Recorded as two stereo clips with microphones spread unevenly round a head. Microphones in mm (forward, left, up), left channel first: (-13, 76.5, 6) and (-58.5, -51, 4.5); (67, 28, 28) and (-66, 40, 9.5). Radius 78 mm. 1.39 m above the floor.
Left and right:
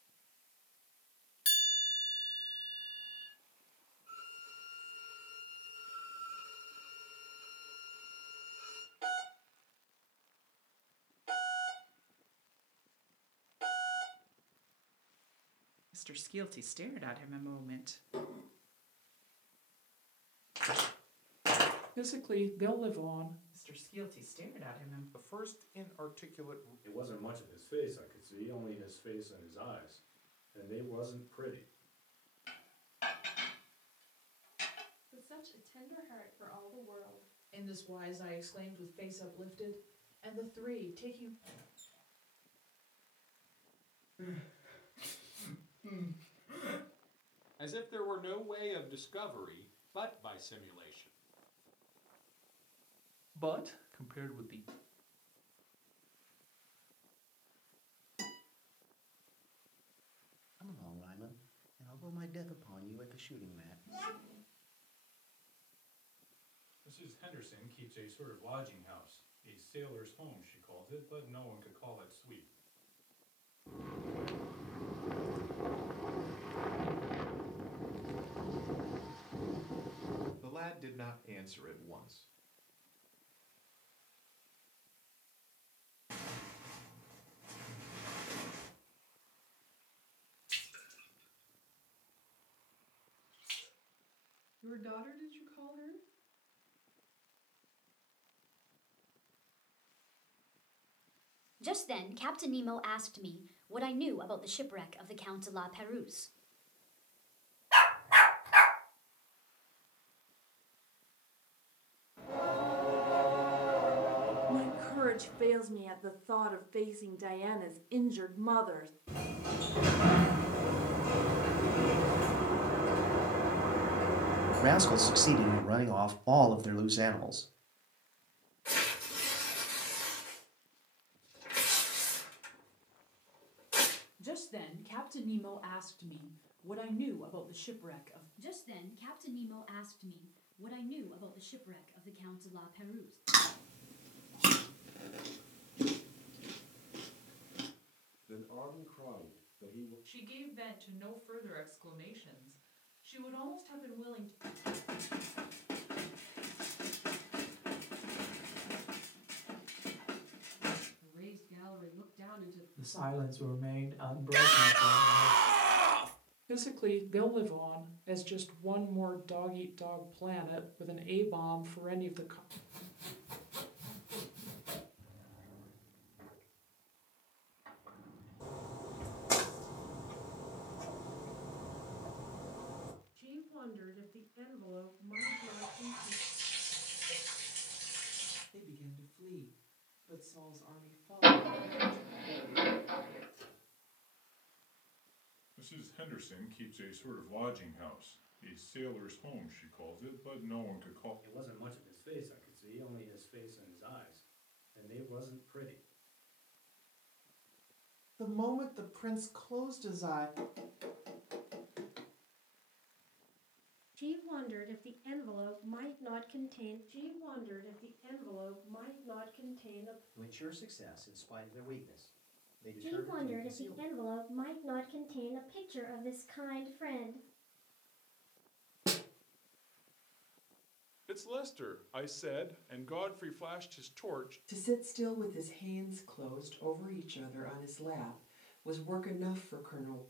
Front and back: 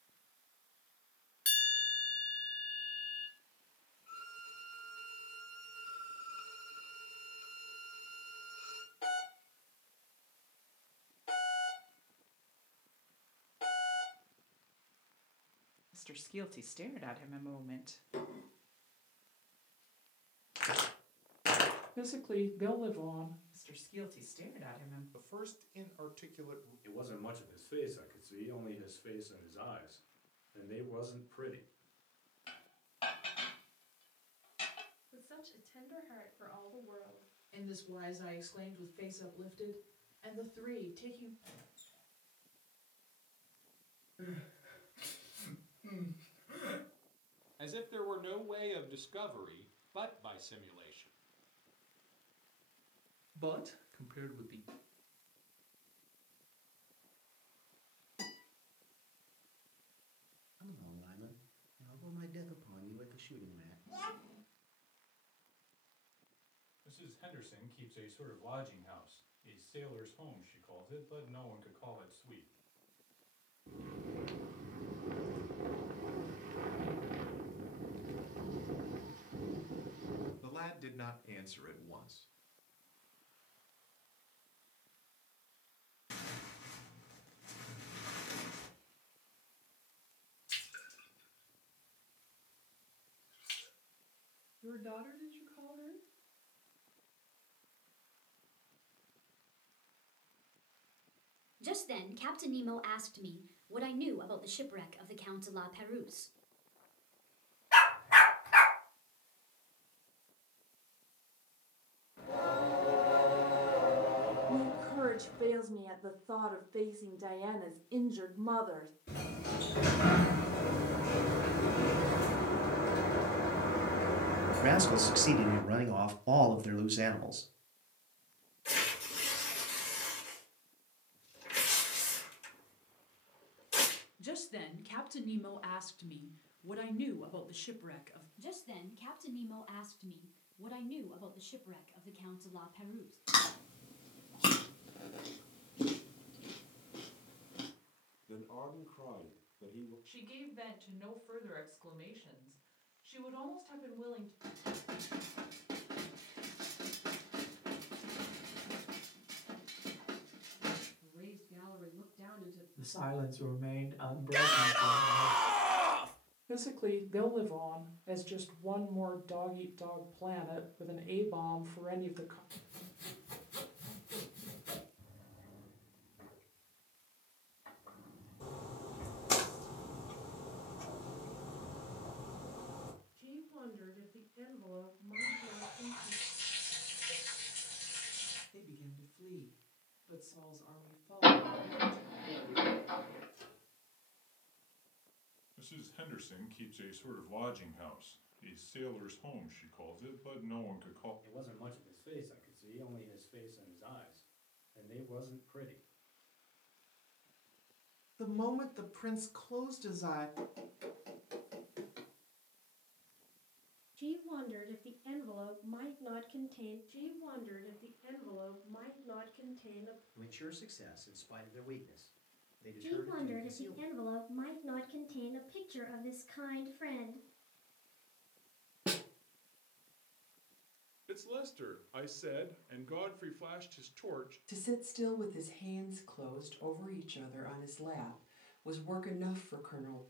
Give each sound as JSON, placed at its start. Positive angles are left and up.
{"t": 1.4, "sound": "a bell", "azimuth_deg": 55, "distance_m": 1.0}
{"t": 4.1, "sound": "a violin", "azimuth_deg": 25, "distance_m": 1.4}
{"t": 9.0, "sound": "a doorbell", "azimuth_deg": -60, "distance_m": 1.3}
{"t": 15.9, "sound": "a woman speaking", "azimuth_deg": -90, "distance_m": 0.5}
{"t": 18.1, "sound": "dishes clattering", "azimuth_deg": 15, "distance_m": 0.7}
{"t": 20.6, "sound": "a crack", "azimuth_deg": -40, "distance_m": 0.9}
{"t": 22.0, "sound": "a woman speaking", "azimuth_deg": -100, "distance_m": 0.6}
{"t": 23.5, "sound": "a woman speaking", "azimuth_deg": -30, "distance_m": 1.9}
{"t": 25.1, "sound": "a man speaking", "azimuth_deg": 145, "distance_m": 0.7}
{"t": 26.8, "sound": "a man speaking", "azimuth_deg": 0, "distance_m": 1.2}
{"t": 32.5, "sound": "dishes clattering", "azimuth_deg": 35, "distance_m": 1.0}
{"t": 35.1, "sound": "a woman speaking", "azimuth_deg": -40, "distance_m": 2.0}
{"t": 37.5, "sound": "a woman speaking", "azimuth_deg": -30, "distance_m": 1.9}
{"t": 41.4, "sound": "a squeak", "azimuth_deg": -30, "distance_m": 1.4}
{"t": 44.2, "sound": "crying", "azimuth_deg": 15, "distance_m": 1.3}
{"t": 47.6, "sound": "a man speaking", "azimuth_deg": 130, "distance_m": 0.7}
{"t": 53.4, "sound": "a man speaking", "azimuth_deg": 170, "distance_m": 0.7}
{"t": 54.7, "sound": "a snare drum", "azimuth_deg": -130, "distance_m": 1.0}
{"t": 58.2, "sound": "a guitar", "azimuth_deg": -80, "distance_m": 1.5}
{"t": 60.6, "sound": "a man speaking", "azimuth_deg": 165, "distance_m": 0.7}
{"t": 63.9, "sound": "a child speaking", "azimuth_deg": 40, "distance_m": 1.1}
{"t": 66.8, "sound": "a man speaking", "azimuth_deg": -70, "distance_m": 1.5}
{"t": 73.7, "sound": "snoring", "azimuth_deg": 160, "distance_m": 0.6}
{"t": 80.4, "sound": "a man speaking", "azimuth_deg": -25, "distance_m": 0.7}
{"t": 86.1, "sound": "tearing paper", "azimuth_deg": -30, "distance_m": 0.7}
{"t": 90.5, "sound": "a splash", "azimuth_deg": -25, "distance_m": 1.6}
{"t": 94.6, "sound": "a woman speaking", "azimuth_deg": -110, "distance_m": 1.0}
{"t": 101.6, "sound": "a woman speaking", "azimuth_deg": 165, "distance_m": 0.7}
{"t": 107.7, "sound": "a dog barking", "azimuth_deg": -30, "distance_m": 2.0}
{"t": 112.2, "sound": "singing", "azimuth_deg": -15, "distance_m": 0.9}
{"t": 114.5, "sound": "a woman speaking", "azimuth_deg": -125, "distance_m": 0.6}
{"t": 119.1, "sound": "a sliding door", "azimuth_deg": -35, "distance_m": 1.9}
{"t": 124.6, "sound": "a man speaking", "azimuth_deg": -170, "distance_m": 0.7}
{"t": 128.7, "sound": "tearing paper", "azimuth_deg": -5, "distance_m": 1.4}
{"t": 134.2, "sound": "a woman speaking", "azimuth_deg": -5, "distance_m": 0.6}
{"t": 138.4, "sound": "a woman speaking", "azimuth_deg": 40, "distance_m": 1.1}
{"t": 143.3, "sound": "chewing", "azimuth_deg": -65, "distance_m": 0.6}
{"t": 148.3, "sound": "a man speaking", "azimuth_deg": 40, "distance_m": 1.1}
{"t": 150.1, "sound": "a woman speaking", "azimuth_deg": -100, "distance_m": 1.6}
{"t": 154.4, "sound": "dishes clattering", "azimuth_deg": 120, "distance_m": 0.6}
{"t": 161.0, "sound": "a woman speaking", "azimuth_deg": -125, "distance_m": 1.0}
{"t": 162.8, "sound": "a woman speaking", "azimuth_deg": -25, "distance_m": 1.8}
{"t": 164.3, "sound": "a shout", "azimuth_deg": -100, "distance_m": 0.6}
{"t": 166.5, "sound": "a woman speaking", "azimuth_deg": -115, "distance_m": 0.8}
{"t": 172.5, "sound": "sawing", "azimuth_deg": -30, "distance_m": 2.0}
{"t": 175.0, "sound": "a drawer", "azimuth_deg": -50, "distance_m": 1.9}
{"t": 178.4, "sound": "a splash", "azimuth_deg": 5, "distance_m": 1.0}
{"t": 183.2, "sound": "a woman speaking", "azimuth_deg": -105, "distance_m": 1.6}
{"t": 185.1, "sound": "a running tap", "azimuth_deg": -55, "distance_m": 1.2}
{"t": 188.5, "sound": "a woman speaking", "azimuth_deg": -20, "distance_m": 1.8}
{"t": 191.2, "sound": "a door slam", "azimuth_deg": -60, "distance_m": 1.7}
{"t": 193.3, "sound": "a microwave", "azimuth_deg": 20, "distance_m": 1.5}
{"t": 195.6, "sound": "a man speaking", "azimuth_deg": 30, "distance_m": 1.1}
{"t": 201.2, "sound": "a man speaking", "azimuth_deg": -75, "distance_m": 1.2}
{"t": 208.2, "sound": "a woman speaking", "azimuth_deg": -45, "distance_m": 0.8}
{"t": 210.4, "sound": "running footsteps", "azimuth_deg": -110, "distance_m": 1.8}
{"t": 214.0, "sound": "a woman speaking", "azimuth_deg": -130, "distance_m": 0.9}
{"t": 216.9, "sound": "a woman speaking", "azimuth_deg": -15, "distance_m": 1.5}
{"t": 220.2, "sound": "a man speaking", "azimuth_deg": 5, "distance_m": 1.1}
{"t": 222.8, "sound": "a woman speaking", "azimuth_deg": -45, "distance_m": 1.2}
{"t": 228.9, "sound": "a snare drum", "azimuth_deg": -95, "distance_m": 0.5}
{"t": 231.1, "sound": "a man speaking", "azimuth_deg": 160, "distance_m": 0.6}
{"t": 234.5, "sound": "a woman speaking", "azimuth_deg": 25, "distance_m": 1.2}